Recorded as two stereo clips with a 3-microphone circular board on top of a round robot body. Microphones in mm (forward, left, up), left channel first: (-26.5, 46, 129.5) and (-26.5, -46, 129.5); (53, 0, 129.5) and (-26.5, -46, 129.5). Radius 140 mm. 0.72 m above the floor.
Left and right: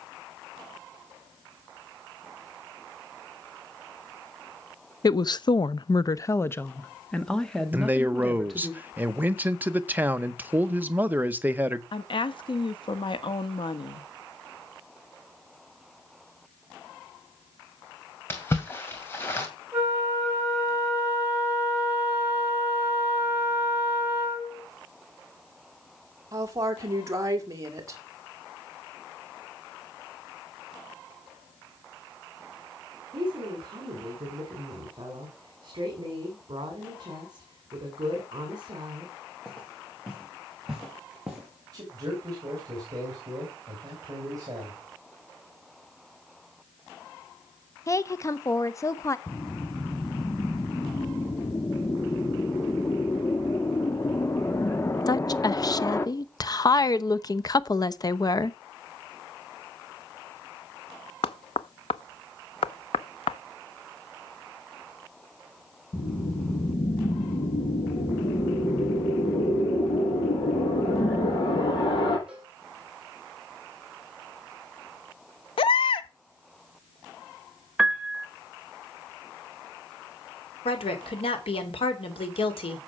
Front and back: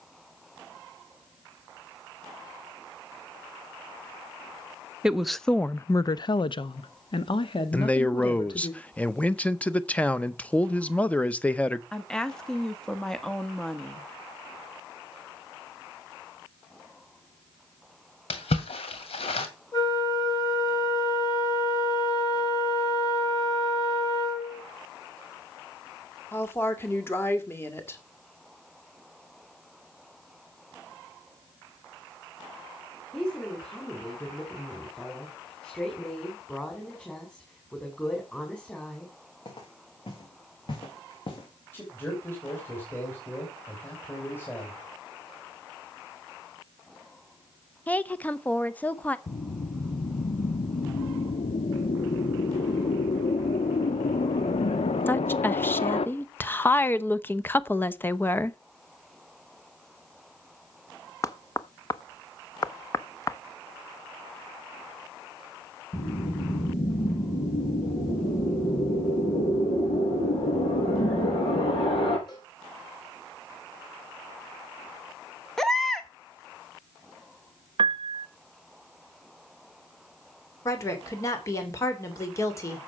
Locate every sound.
5.0 s a woman speaking: 130° left, 0.9 m; by 8.7 s straight ahead, 2 m
7.7 s a man speaking: 35° right, 1.0 m
11.9 s a woman speaking: 115° left, 1.3 m
18.3 s a splash: 25° left, 2 m
19.7 s a flute: 15° right, 4 m
26.3 s a woman speaking: 35° right, 2 m
33.1 s a woman speaking: 50° right, 4 m
39.5 s footsteps: straight ahead, 7 m; by 41.5 s 5° right, 5 m
41.7 s a man speaking: 35° right, 4.5 m
47.9 s a woman speaking: 90° left, 1.0 m
49.3 s a whoosh: 25° left, 0.7 m
55.1 s a woman speaking: 85° left, 1.0 m
61.2 s knocking: 85° left, 0.7 m
65.9 s a whoosh: 50° left, 6 m
72.3 s a cowbell: 10° right, 4.5 m
75.6 s a baby crying: 115° left, 0.7 m
77.8 s a piano: 170° right, 0.6 m
80.7 s a woman speaking: 85° left, 3 m